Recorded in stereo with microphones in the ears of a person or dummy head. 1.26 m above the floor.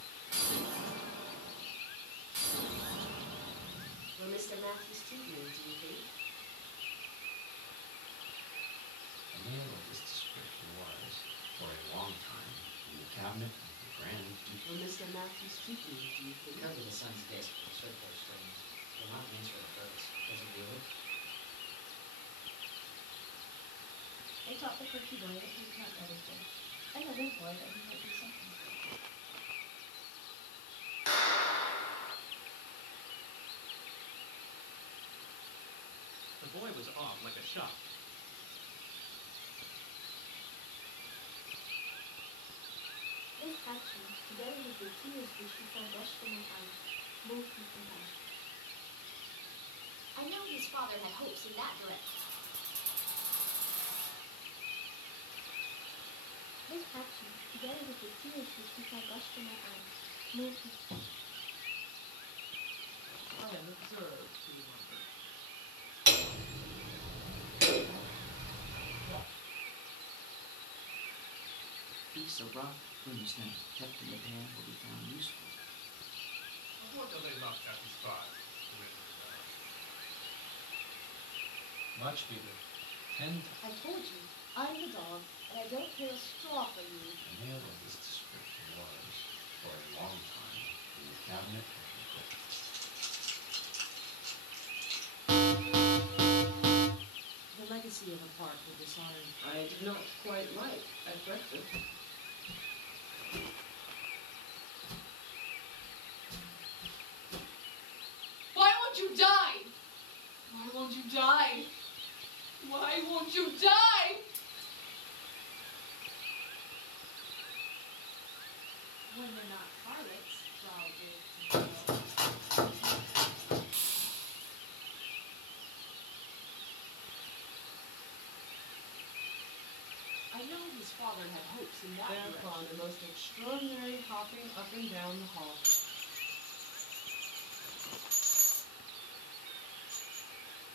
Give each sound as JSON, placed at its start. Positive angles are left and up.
{"t": 0.3, "sound": "an explosion", "side_deg": -50, "distance_m": 0.9}
{"t": 4.2, "sound": "a woman speaking", "side_deg": -40, "distance_m": 1.5}
{"t": 9.3, "sound": "a man speaking", "side_deg": -55, "distance_m": 1.6}
{"t": 14.6, "sound": "a woman speaking", "side_deg": -15, "distance_m": 0.7}
{"t": 16.6, "sound": "a man speaking", "side_deg": -45, "distance_m": 1.1}
{"t": 24.5, "sound": "a woman speaking", "side_deg": 5, "distance_m": 1.2}
{"t": 31.1, "sound": "a clap", "side_deg": 50, "distance_m": 1.2}
{"t": 36.4, "sound": "a man speaking", "side_deg": -85, "distance_m": 0.7}
{"t": 43.4, "sound": "a woman speaking", "side_deg": 15, "distance_m": 1.2}
{"t": 50.1, "sound": "a woman speaking", "side_deg": -75, "distance_m": 1.0}
{"t": 52.1, "sound": "keys jangling", "side_deg": -60, "distance_m": 1.3}
{"t": 56.7, "sound": "a woman speaking", "side_deg": 30, "distance_m": 0.8}
{"t": 60.9, "sound": "an explosion", "side_deg": -45, "distance_m": 1.1}
{"t": 63.4, "sound": "a woman speaking", "side_deg": -60, "distance_m": 0.9}
{"t": 66.1, "sound": "hammering", "side_deg": -45, "distance_m": 1.7}
{"t": 72.1, "sound": "a man speaking", "side_deg": -15, "distance_m": 0.9}
{"t": 76.8, "sound": "a man speaking", "side_deg": -70, "distance_m": 1.4}
{"t": 82.0, "sound": "a man speaking", "side_deg": -55, "distance_m": 1.7}
{"t": 83.6, "sound": "a woman speaking", "side_deg": 20, "distance_m": 0.8}
{"t": 87.2, "sound": "a man speaking", "side_deg": -40, "distance_m": 1.6}
{"t": 92.3, "sound": "keys jangling", "side_deg": -65, "distance_m": 1.4}
{"t": 95.3, "sound": "an alarm", "side_deg": -70, "distance_m": 0.8}
{"t": 97.5, "sound": "a woman speaking", "side_deg": 50, "distance_m": 0.5}
{"t": 99.4, "sound": "a woman speaking", "side_deg": -40, "distance_m": 1.2}
{"t": 101.7, "sound": "a whoosh", "side_deg": -85, "distance_m": 1.2}
{"t": 108.6, "sound": "a shout", "side_deg": 35, "distance_m": 1.2}
{"t": 114.3, "sound": "scissors", "side_deg": 25, "distance_m": 0.9}
{"t": 119.1, "sound": "a woman speaking", "side_deg": -25, "distance_m": 1.4}
{"t": 121.5, "sound": "chopping", "side_deg": 55, "distance_m": 0.9}
{"t": 123.7, "sound": "a hiss", "side_deg": -45, "distance_m": 0.7}
{"t": 130.3, "sound": "a woman speaking", "side_deg": -50, "distance_m": 1.5}
{"t": 132.1, "sound": "a woman speaking", "side_deg": -40, "distance_m": 0.9}
{"t": 135.6, "sound": "dishes clattering", "side_deg": -5, "distance_m": 1.1}